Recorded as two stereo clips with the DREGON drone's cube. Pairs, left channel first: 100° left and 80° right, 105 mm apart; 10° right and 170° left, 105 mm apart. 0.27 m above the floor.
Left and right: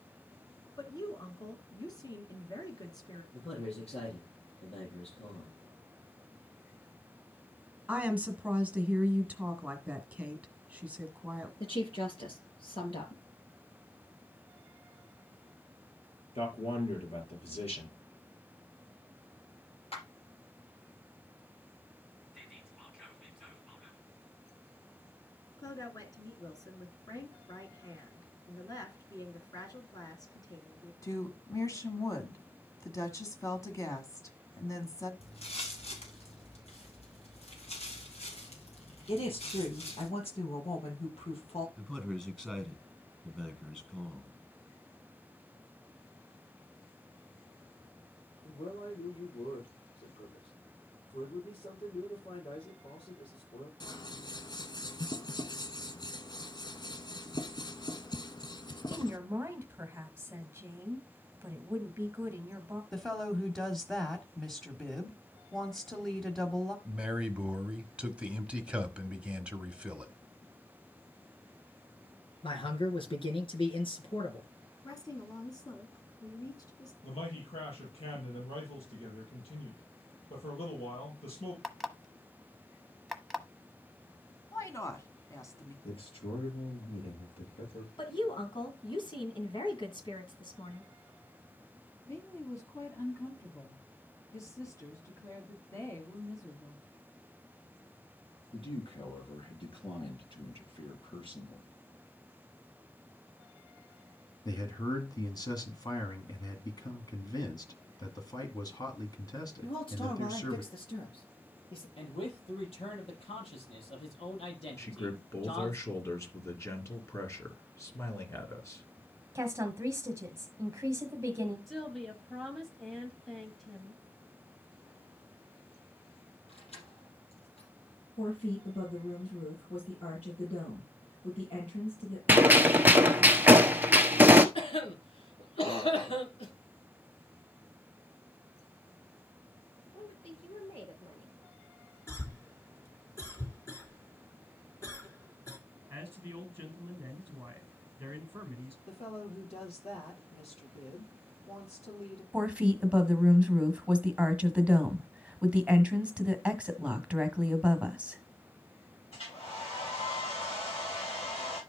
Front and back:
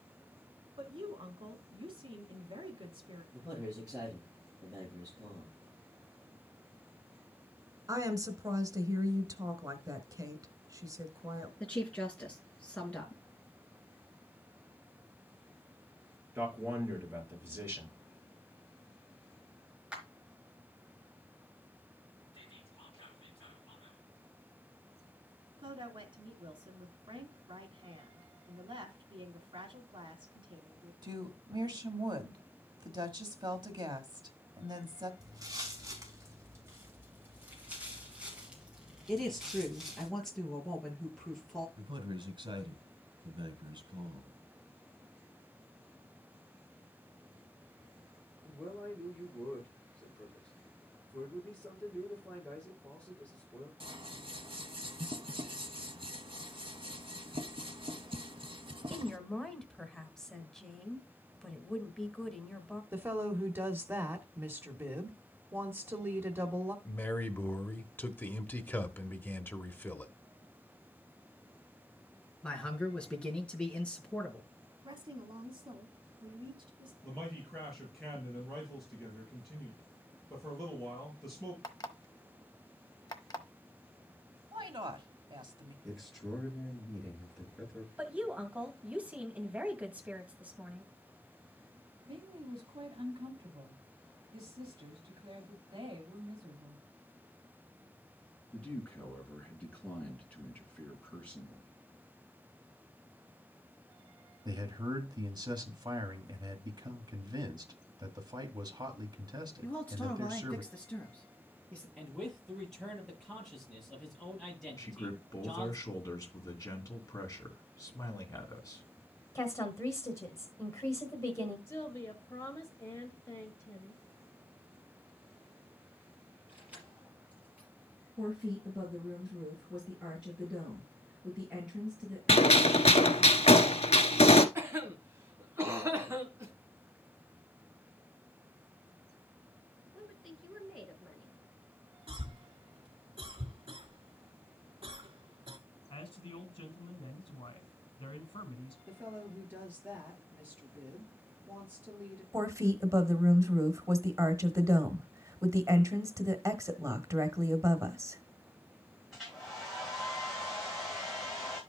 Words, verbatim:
But you, Uncle, you seem in very good spirits. The butler is excited. The banker is calm. I am surprised to hear you talk like that, Kate, she said quietly. The Chief Justice summed up. Doc wondered about the physician. Clodagh went to meet Wilson with frank right hand, and the left being the fragile glass containing the... To Meerschaum Wood, the Duchess felt aghast, and then said... It is true. I once knew a woman who proved false. The butler is excited. The banker is calm. Well, I knew you would, said Ferguson. For it would be something new to find Isaac Fawcett as a spoiled. In your mind, perhaps, said Jane, but it wouldn't be good in your book. The fellow who does that, Mister Bibb, wants to lead a double life. Mary Bowery took the empty cup and began to refill it. My hunger was beginning to be insupportable. Resting along the slope, we reached his... The mighty crash of cannon and rifles together continued, but for a little while, the smoke... Why not? Asked the extraordinary meeting of the Pepper. But you, Uncle, you seem in very good spirits this morning. Bingley was quite uncomfortable. His sisters declared that they were miserable. The Duke, however, had declined to interfere personally. They had heard the incessant firing and had become convinced that the fight was hotly contested. You won't start while I fix the stirrups. And with the return of the consciousness of his own identity, she gripped both John... our shoulders with a gentle pressure, smiling at us. Cast on three stitches, increase at the beginning. Sylvia promised and thanked him. Four feet above the room's roof was the arch of the dome, with the entrance to the... One would think you were made of money. As to the old gentleman and his wife, their infirmities... The fellow who does that, Mister Bibb, wants to lead... Four feet above the room's roof was the arch of the dome, with the entrance to the exit lock directly above us.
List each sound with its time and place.
0.8 s a woman speaking: 145° left, 2.5 m
3.3 s a man speaking: 95° left, 5.5 m
7.9 s a woman speaking: 150° right, 1.5 m
11.6 s a woman speaking: 65° left, 3.5 m
16.4 s a man speaking: 100° left, 5 m
19.9 s a clap: 90° left, 4 m
22.3 s whispering: 15° left, 1.8 m
25.6 s a woman speaking: 145° left, 2.5 m
31.0 s a woman speaking: 145° left, 1.7 m
35.2 s footsteps: 115° left, 4 m; by 40.1 s 80° left, 5.5 m
39.1 s a woman speaking: 75° left, 5 m
41.8 s a man speaking: 175° right, 2.5 m
48.4 s a man speaking: 65° left, 6 m
53.8 s scissors: 140° left, 0.7 m
58.9 s a woman speaking: 85° right, 1.5 m
62.9 s a woman speaking: straight behind, 1.2 m
66.8 s a man speaking: 25° right, 1.0 m
72.4 s a man speaking: 70° left, 3 m
74.8 s a woman speaking: 145° left, 3 m
77.0 s a man speaking: 80° left, 6 m
81.6 s an alarm clock: 10° left, 1.0 m
84.5 s a woman speaking: 150° left, 1.6 m
85.8 s a man speaking: 75° left, 6 m
88.0 s a woman speaking: 100° left, 2.5 m
92.1 s a woman speaking: 150° left, 2.0 m
98.5 s a man speaking: 65° left, 4 m
104.5 s a man speaking: 135° left, 2 m
109.6 s a man speaking: 65° left, 4 m
112.0 s a man speaking: 75° left, 6 m
114.8 s a man speaking: 40° left, 3 m
119.3 s a woman speaking: 45° right, 1.5 m
121.7 s a woman speaking: 15° left, 1.1 m
126.5 s keys jangling: 95° left, 4.5 m
128.2 s a woman speaking: 90° left, 6 m
132.3 s a gunshot: 5° right, 1.1 m
134.6 s a cough: 110° left, 3 m
139.9 s a woman speaking: 80° left, 5 m
142.1 s a cough: 160° left, 2.5 m
145.9 s a man speaking: 10° right, 2 m
148.9 s a woman speaking: 100° left, 5 m
152.3 s a woman speaking: 150° right, 1.3 m
159.1 s a hair dryer: 80° left, 7.5 m